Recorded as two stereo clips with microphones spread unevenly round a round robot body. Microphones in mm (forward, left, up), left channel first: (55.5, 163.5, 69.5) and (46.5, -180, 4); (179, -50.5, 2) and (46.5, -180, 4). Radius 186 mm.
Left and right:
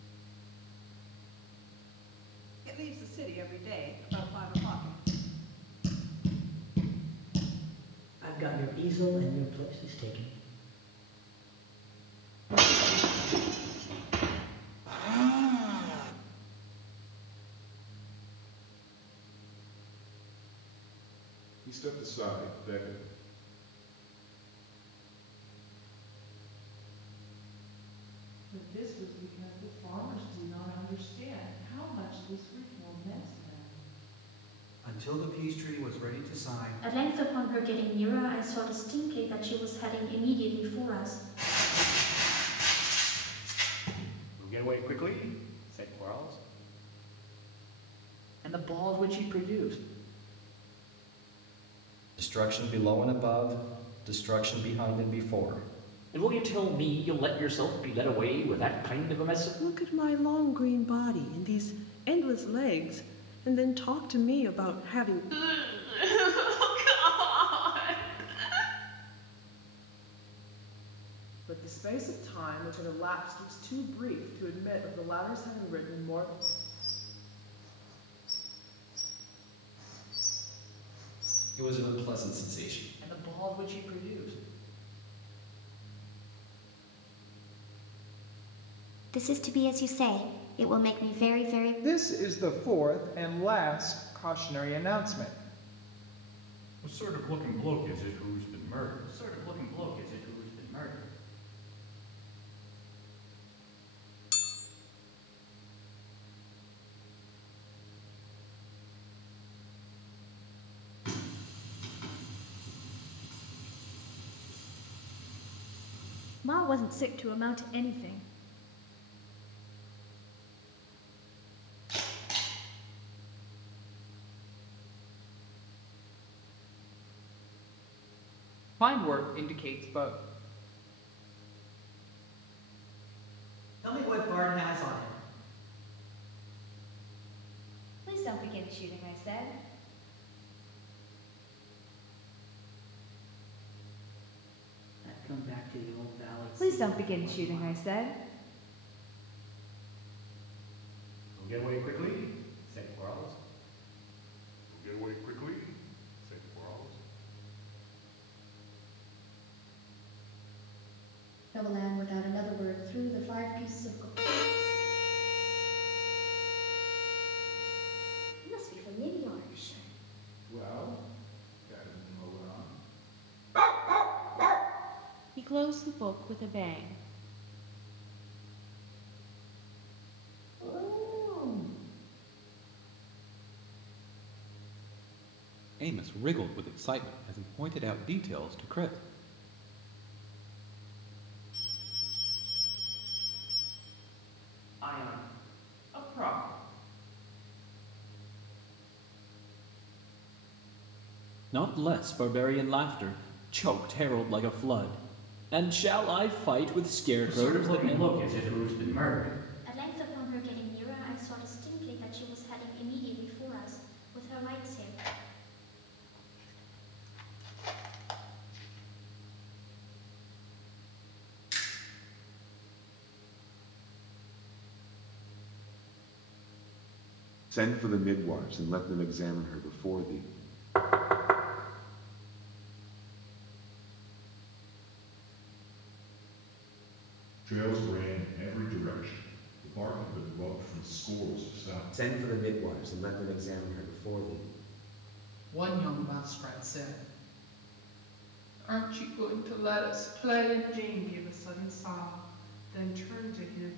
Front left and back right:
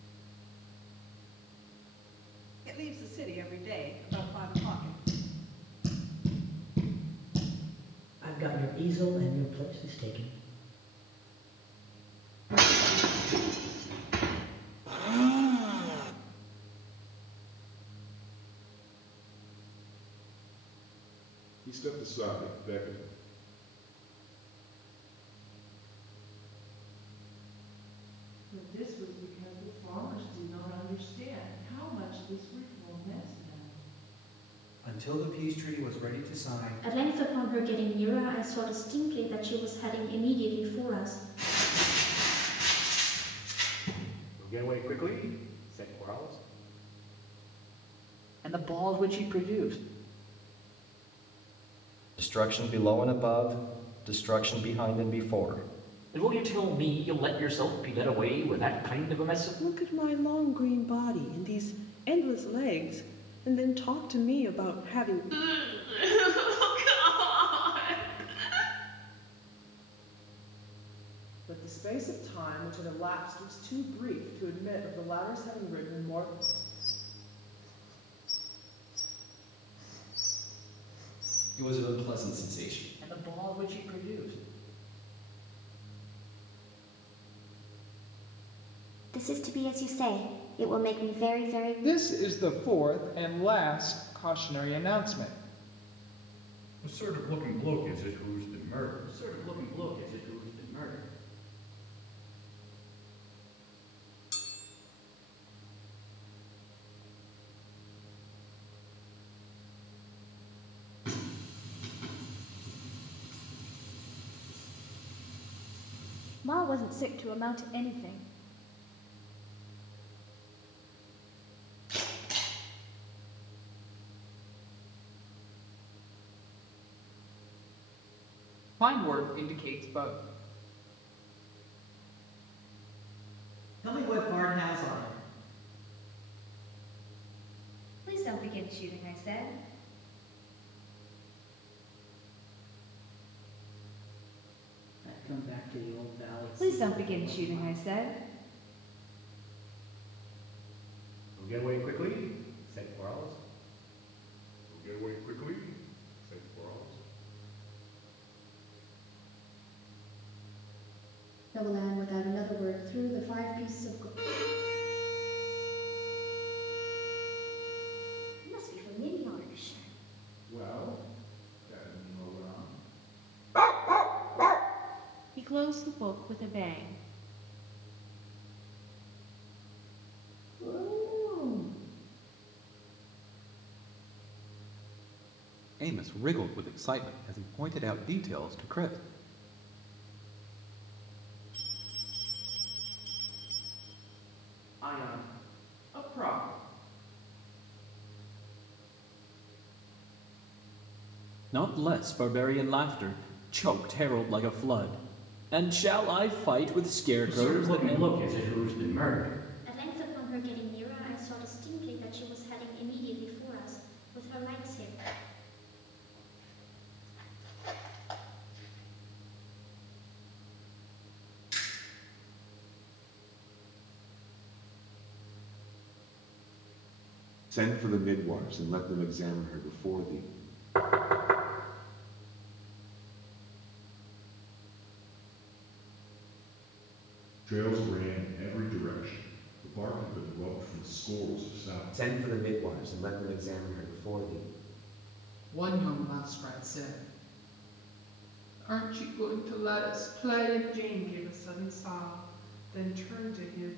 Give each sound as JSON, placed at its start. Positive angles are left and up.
{"t": 2.6, "sound": "a woman speaking", "azimuth_deg": -145, "distance_m": 1.3}
{"t": 4.1, "sound": "tapping", "azimuth_deg": 160, "distance_m": 4.0}
{"t": 8.2, "sound": "a man speaking", "azimuth_deg": 160, "distance_m": 1.7}
{"t": 12.5, "sound": "breaking glass", "azimuth_deg": -150, "distance_m": 0.7}
{"t": 14.9, "sound": "a blender", "azimuth_deg": -75, "distance_m": 0.9}
{"t": 21.6, "sound": "a man speaking", "azimuth_deg": 105, "distance_m": 4.5}
{"t": 28.5, "sound": "a woman speaking", "azimuth_deg": 155, "distance_m": 3.5}
{"t": 34.8, "sound": "a man speaking", "azimuth_deg": 40, "distance_m": 2.0}
{"t": 36.8, "sound": "a woman speaking", "azimuth_deg": 95, "distance_m": 5.0}
{"t": 41.4, "sound": "crumpling", "azimuth_deg": 85, "distance_m": 3.5}
{"t": 44.4, "sound": "a man speaking", "azimuth_deg": 115, "distance_m": 1.2}
{"t": 48.4, "sound": "a man speaking", "azimuth_deg": -60, "distance_m": 1.5}
{"t": 52.2, "sound": "a man speaking", "azimuth_deg": -35, "distance_m": 1.7}
{"t": 56.1, "sound": "a man speaking", "azimuth_deg": 165, "distance_m": 1.8}
{"t": 59.6, "sound": "a woman speaking", "azimuth_deg": 40, "distance_m": 0.7}
{"t": 65.3, "sound": "crying", "azimuth_deg": 180, "distance_m": 1.1}
{"t": 71.5, "sound": "a woman speaking", "azimuth_deg": 55, "distance_m": 1.0}
{"t": 76.4, "sound": "dishes clattering", "azimuth_deg": 70, "distance_m": 2.5}
{"t": 81.6, "sound": "a man speaking", "azimuth_deg": 105, "distance_m": 3.0}
{"t": 83.0, "sound": "a man speaking", "azimuth_deg": 145, "distance_m": 2.0}
{"t": 89.1, "sound": "a woman speaking", "azimuth_deg": 115, "distance_m": 0.7}
{"t": 91.8, "sound": "a woman speaking", "azimuth_deg": -5, "distance_m": 0.9}
{"t": 96.8, "sound": "a man speaking", "azimuth_deg": 35, "distance_m": 3.0}
{"t": 99.0, "sound": "a man speaking", "azimuth_deg": 110, "distance_m": 3.5}
{"t": 104.3, "sound": "a chime", "azimuth_deg": 75, "distance_m": 0.7}
{"t": 111.0, "sound": "a running tap", "azimuth_deg": 150, "distance_m": 3.5}
{"t": 116.4, "sound": "a woman speaking", "azimuth_deg": 70, "distance_m": 0.6}
{"t": 121.9, "sound": "a camera shutter", "azimuth_deg": 170, "distance_m": 2.5}
{"t": 128.8, "sound": "a woman speaking", "azimuth_deg": -160, "distance_m": 0.8}
{"t": 133.8, "sound": "a man speaking", "azimuth_deg": 85, "distance_m": 3.0}
{"t": 138.1, "sound": "a woman speaking", "azimuth_deg": 25, "distance_m": 3.0}
{"t": 145.0, "sound": "a man speaking", "azimuth_deg": 110, "distance_m": 5.0}
{"t": 146.6, "sound": "a woman speaking", "azimuth_deg": -175, "distance_m": 0.7}
{"t": 151.4, "sound": "a man speaking", "azimuth_deg": 135, "distance_m": 4.0}
{"t": 154.7, "sound": "a man speaking", "azimuth_deg": 90, "distance_m": 1.7}
{"t": 161.5, "sound": "a woman speaking", "azimuth_deg": 120, "distance_m": 4.0}
{"t": 164.2, "sound": "a violin", "azimuth_deg": 110, "distance_m": 0.5}
{"t": 168.4, "sound": "a woman speaking", "azimuth_deg": 155, "distance_m": 3.0}
{"t": 170.5, "sound": "a man speaking", "azimuth_deg": 115, "distance_m": 5.0}
{"t": 173.6, "sound": "a dog barking", "azimuth_deg": -30, "distance_m": 1.0}
{"t": 175.4, "sound": "a woman speaking", "azimuth_deg": -135, "distance_m": 0.7}
{"t": 180.6, "sound": "a cat meowing", "azimuth_deg": 120, "distance_m": 1.9}
{"t": 185.8, "sound": "a man speaking", "azimuth_deg": -90, "distance_m": 0.6}
{"t": 191.5, "sound": "a bell", "azimuth_deg": 150, "distance_m": 5.5}
{"t": 194.8, "sound": "a man speaking", "azimuth_deg": 125, "distance_m": 4.0}
{"t": 201.5, "sound": "a man speaking", "azimuth_deg": -100, "distance_m": 0.6}
{"t": 207.3, "sound": "a man speaking", "azimuth_deg": 110, "distance_m": 6.0}
{"t": 209.7, "sound": "a woman speaking", "azimuth_deg": 60, "distance_m": 4.0}
{"t": 215.0, "sound": "tearing paper", "azimuth_deg": 120, "distance_m": 0.8}
{"t": 221.5, "sound": "chewing", "azimuth_deg": 100, "distance_m": 2.0}
{"t": 227.5, "sound": "a man speaking", "azimuth_deg": -170, "distance_m": 0.9}
{"t": 230.8, "sound": "knocking", "azimuth_deg": -175, "distance_m": 1.0}
{"t": 237.5, "sound": "a man speaking", "azimuth_deg": 125, "distance_m": 3.0}
{"t": 241.9, "sound": "a man speaking", "azimuth_deg": 150, "distance_m": 2.5}
{"t": 245.5, "sound": "a woman speaking", "azimuth_deg": 115, "distance_m": 2.0}
{"t": 250.7, "sound": "a woman speaking", "azimuth_deg": 130, "distance_m": 4.0}